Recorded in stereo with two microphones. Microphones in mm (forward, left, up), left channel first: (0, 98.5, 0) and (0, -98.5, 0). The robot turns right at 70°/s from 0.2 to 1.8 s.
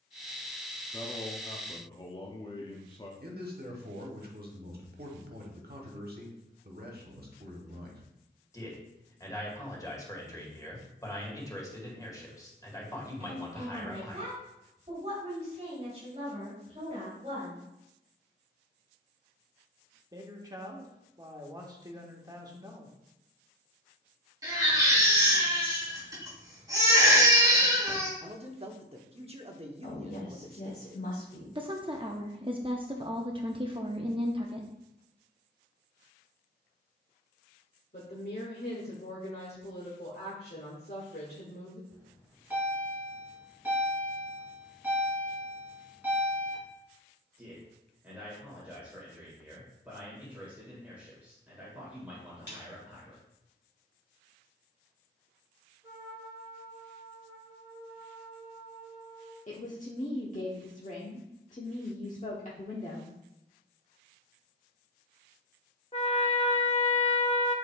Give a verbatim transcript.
That all happened a long way inside. In this, therefore, which was the most important point of the controversy, the rationalists were in the right. Did. And I apologize for entering here, but I am interested in airships, and I thought you might And want to am I hire a right, pilot. Pat? But what were you saying that your lover, Clodagh, won? Beggar child? Why, what's two hundred thousand dollars? Hamilton felt that the future of the Oh, Union was at yes, yes, stake. it must be. The sunset hour is best of all the twenty-four in Nantucket. But the mere hint of organized political action on suffrage had moved. Did. And I apologize for entering here, but I am interested in airships, and I thought you might want to hire a pilot. It was to me you gave this ring. To me you spoke at the window.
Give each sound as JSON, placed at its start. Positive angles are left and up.
{"t": 0.9, "sound": "a man speaking", "side_deg": 15, "distance_m": 0.8}
{"t": 3.2, "sound": "a man speaking", "side_deg": -50, "distance_m": 1.5}
{"t": 8.5, "sound": "a man speaking", "side_deg": 15, "distance_m": 2.0}
{"t": 13.2, "sound": "a woman speaking", "side_deg": -35, "distance_m": 3.5}
{"t": 20.1, "sound": "a man speaking", "side_deg": -20, "distance_m": 1.2}
{"t": 24.4, "sound": "a baby crying", "side_deg": -20, "distance_m": 3.5}
{"t": 28.2, "sound": "a man speaking", "side_deg": -30, "distance_m": 1.0}
{"t": 29.8, "sound": "a woman speaking", "side_deg": 50, "distance_m": 2.5}
{"t": 31.6, "sound": "a woman speaking", "side_deg": -25, "distance_m": 0.7}
{"t": 37.9, "sound": "a woman speaking", "side_deg": 55, "distance_m": 1.4}
{"t": 41.9, "sound": "a bell", "side_deg": -10, "distance_m": 4.0}
{"t": 47.4, "sound": "a man speaking", "side_deg": -10, "distance_m": 2.0}
{"t": 52.5, "sound": "a snare drum", "side_deg": 60, "distance_m": 2.5}
{"t": 55.8, "sound": "a trumpet", "side_deg": -20, "distance_m": 4.0}
{"t": 59.5, "sound": "a woman speaking", "side_deg": 40, "distance_m": 1.0}
{"t": 65.9, "sound": "a trumpet", "side_deg": 30, "distance_m": 0.8}